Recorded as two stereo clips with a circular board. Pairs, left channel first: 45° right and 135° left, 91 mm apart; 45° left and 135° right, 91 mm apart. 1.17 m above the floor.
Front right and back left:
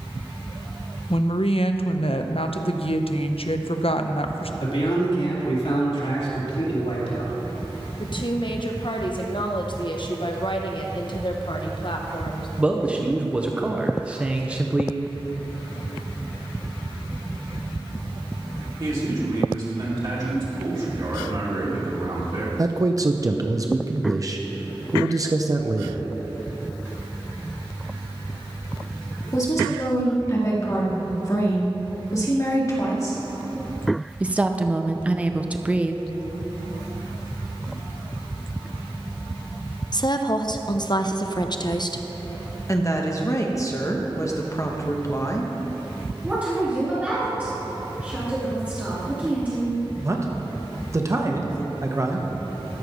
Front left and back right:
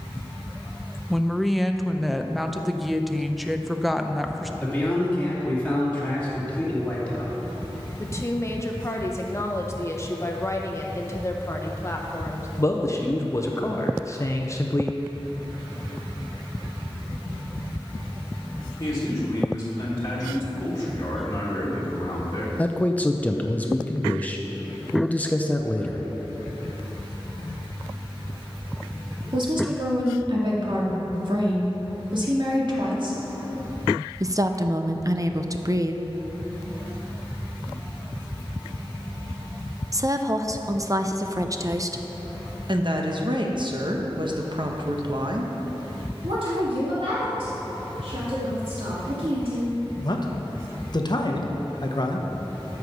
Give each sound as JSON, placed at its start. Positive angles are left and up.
{"t": 1.1, "sound": "a woman speaking", "azimuth_deg": -45, "distance_m": 0.6}
{"t": 4.6, "sound": "a man speaking", "azimuth_deg": -30, "distance_m": 2.5}
{"t": 8.0, "sound": "a woman speaking", "azimuth_deg": -15, "distance_m": 1.0}
{"t": 12.6, "sound": "a man speaking", "azimuth_deg": 70, "distance_m": 0.7}
{"t": 18.8, "sound": "a man speaking", "azimuth_deg": 105, "distance_m": 2.0}
{"t": 22.6, "sound": "a man speaking", "azimuth_deg": 110, "distance_m": 0.6}
{"t": 29.3, "sound": "a woman speaking", "azimuth_deg": -100, "distance_m": 1.9}
{"t": 34.2, "sound": "a woman speaking", "azimuth_deg": -155, "distance_m": 0.5}
{"t": 39.9, "sound": "a woman speaking", "azimuth_deg": -80, "distance_m": 0.6}
{"t": 42.7, "sound": "a woman speaking", "azimuth_deg": -100, "distance_m": 1.1}
{"t": 46.2, "sound": "a woman speaking", "azimuth_deg": -150, "distance_m": 2.5}
{"t": 50.0, "sound": "a man speaking", "azimuth_deg": 80, "distance_m": 1.0}